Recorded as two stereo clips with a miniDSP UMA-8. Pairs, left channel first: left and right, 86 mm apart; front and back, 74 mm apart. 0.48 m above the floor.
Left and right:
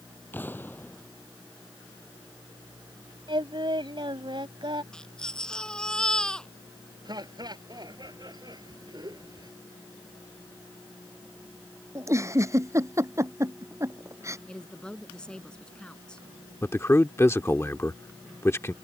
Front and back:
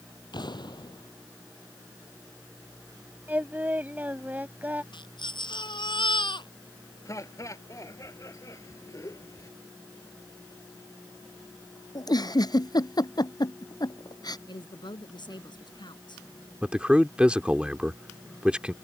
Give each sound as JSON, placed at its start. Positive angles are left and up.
{"t": 0.3, "sound": "an explosion", "azimuth_deg": 20}
{"t": 3.3, "sound": "singing", "azimuth_deg": -115}
{"t": 4.9, "sound": "a baby crying", "azimuth_deg": 10}
{"t": 7.0, "sound": "laughter", "azimuth_deg": -50}
{"t": 11.9, "sound": "a giggle", "azimuth_deg": -30}
{"t": 14.5, "sound": "a woman speaking", "azimuth_deg": 10}
{"t": 16.6, "sound": "a man speaking", "azimuth_deg": 115}